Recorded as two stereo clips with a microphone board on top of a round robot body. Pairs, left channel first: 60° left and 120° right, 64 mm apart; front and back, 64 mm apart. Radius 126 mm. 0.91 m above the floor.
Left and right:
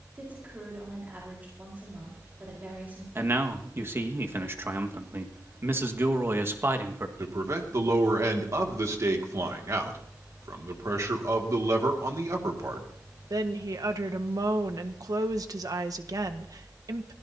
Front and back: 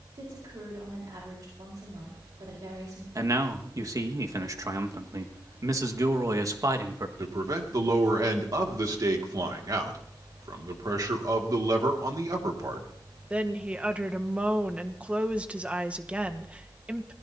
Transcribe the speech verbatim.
This occurred on an average once a month, but it varies from... And now, you see, he finished triumphantly, Missus Gilroy is fighting for... To prevent the lower end of the stake flying out from the pressure of the lever on the upper part. Then he uttered a moan and closed his eyes again, imp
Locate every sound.
0.1 s a woman speaking: straight behind, 4.5 m
3.1 s a man speaking: 165° right, 1.7 m
7.2 s a man speaking: 160° right, 2.5 m
13.3 s a woman speaking: 110° right, 1.4 m